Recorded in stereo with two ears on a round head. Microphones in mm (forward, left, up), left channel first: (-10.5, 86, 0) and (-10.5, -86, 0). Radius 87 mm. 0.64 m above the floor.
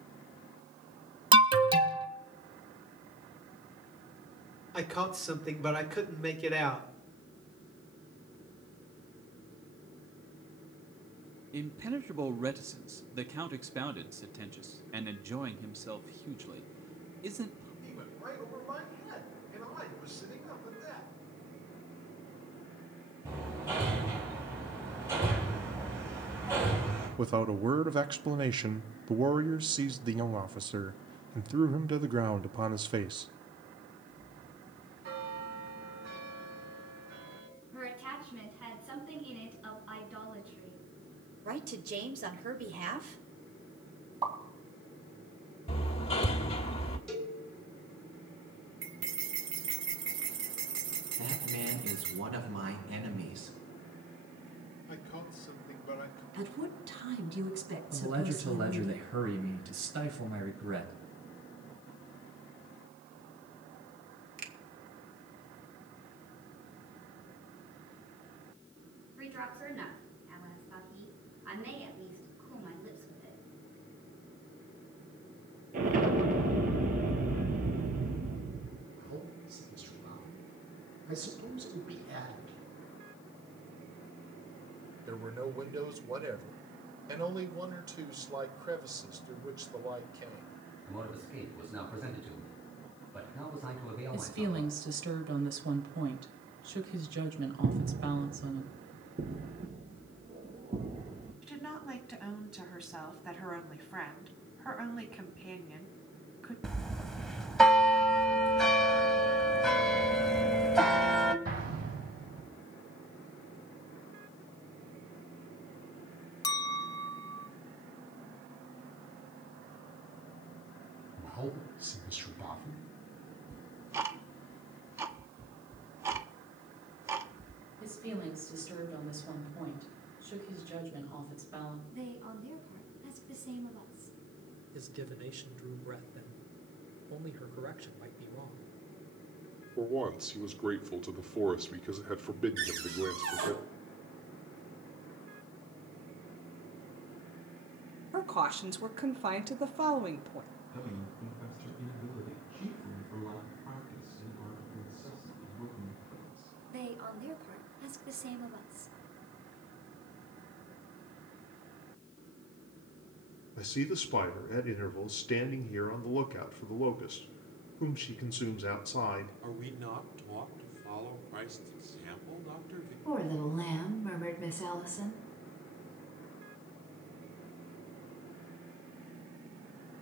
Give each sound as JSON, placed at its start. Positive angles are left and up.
{"t": 1.3, "sound": "an alarm", "side_deg": -25, "distance_m": 1.0}
{"t": 4.7, "sound": "a man speaking", "side_deg": 0, "distance_m": 2.0}
{"t": 11.5, "sound": "a man speaking", "side_deg": -15, "distance_m": 0.6}
{"t": 17.8, "sound": "a man speaking", "side_deg": -20, "distance_m": 9.0}
{"t": 23.2, "sound": "hammering", "side_deg": -15, "distance_m": 8.5}
{"t": 27.2, "sound": "a man speaking", "side_deg": -25, "distance_m": 0.6}
{"t": 34.1, "sound": "a bell", "side_deg": -65, "distance_m": 6.0}
{"t": 37.7, "sound": "a woman speaking", "side_deg": -10, "distance_m": 7.5}
{"t": 41.5, "sound": "a woman speaking", "side_deg": -50, "distance_m": 2.5}
{"t": 44.2, "sound": "a pop", "side_deg": -25, "distance_m": 3.5}
{"t": 45.7, "sound": "hammering", "side_deg": 30, "distance_m": 1.2}
{"t": 47.1, "sound": "a cowbell", "side_deg": 5, "distance_m": 3.0}
{"t": 48.8, "sound": "cutlery clinking", "side_deg": -65, "distance_m": 4.0}
{"t": 51.2, "sound": "a man speaking", "side_deg": -75, "distance_m": 6.0}
{"t": 54.9, "sound": "a man speaking", "side_deg": 50, "distance_m": 1.2}
{"t": 56.3, "sound": "a woman speaking", "side_deg": -65, "distance_m": 5.0}
{"t": 57.9, "sound": "a man speaking", "side_deg": -75, "distance_m": 3.0}
{"t": 64.4, "sound": "a finger snap", "side_deg": -50, "distance_m": 1.5}
{"t": 69.2, "sound": "a woman speaking", "side_deg": -10, "distance_m": 8.5}
{"t": 75.7, "sound": "an explosion", "side_deg": -45, "distance_m": 3.0}
{"t": 78.9, "sound": "a man speaking", "side_deg": -60, "distance_m": 7.5}
{"t": 85.1, "sound": "a man speaking", "side_deg": -20, "distance_m": 1.8}
{"t": 90.8, "sound": "a man speaking", "side_deg": -10, "distance_m": 3.5}
{"t": 94.1, "sound": "a woman speaking", "side_deg": -70, "distance_m": 3.0}
{"t": 97.6, "sound": "footsteps", "side_deg": -45, "distance_m": 0.8}
{"t": 101.4, "sound": "a woman speaking", "side_deg": -5, "distance_m": 4.5}
{"t": 106.6, "sound": "a bell", "side_deg": 0, "distance_m": 1.2}
{"t": 111.5, "sound": "an explosion", "side_deg": -50, "distance_m": 6.0}
{"t": 116.4, "sound": "a clink", "side_deg": 15, "distance_m": 0.7}
{"t": 121.2, "sound": "a man speaking", "side_deg": -10, "distance_m": 3.5}
{"t": 123.5, "sound": "ticking", "side_deg": -15, "distance_m": 0.6}
{"t": 127.8, "sound": "a woman speaking", "side_deg": -15, "distance_m": 9.0}
{"t": 131.9, "sound": "a woman speaking", "side_deg": -45, "distance_m": 5.0}
{"t": 134.7, "sound": "a man speaking", "side_deg": -70, "distance_m": 1.9}
{"t": 139.8, "sound": "a man speaking", "side_deg": -5, "distance_m": 1.3}
{"t": 142.6, "sound": "a cupboard door", "side_deg": -65, "distance_m": 4.0}
{"t": 148.1, "sound": "a woman speaking", "side_deg": -30, "distance_m": 1.1}
{"t": 150.7, "sound": "a man speaking", "side_deg": -10, "distance_m": 7.5}
{"t": 156.7, "sound": "a woman speaking", "side_deg": -50, "distance_m": 1.6}
{"t": 163.6, "sound": "a man speaking", "side_deg": 55, "distance_m": 0.9}
{"t": 169.4, "sound": "a man speaking", "side_deg": -55, "distance_m": 1.7}
{"t": 173.1, "sound": "a woman speaking", "side_deg": 10, "distance_m": 2.5}